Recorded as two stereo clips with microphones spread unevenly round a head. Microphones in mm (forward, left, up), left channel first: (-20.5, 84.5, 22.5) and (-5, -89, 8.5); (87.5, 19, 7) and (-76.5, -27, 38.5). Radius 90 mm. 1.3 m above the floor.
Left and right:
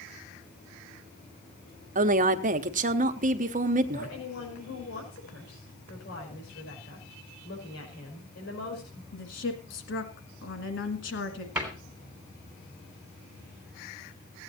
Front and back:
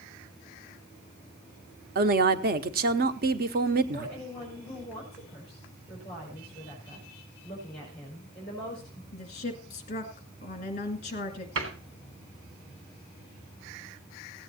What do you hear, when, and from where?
1.9 s a woman speaking: 125° right, 1.0 m
3.9 s a woman speaking: 100° left, 5.5 m
9.1 s a woman speaking: 65° left, 1.8 m
11.6 s a cupboard door: 170° right, 3 m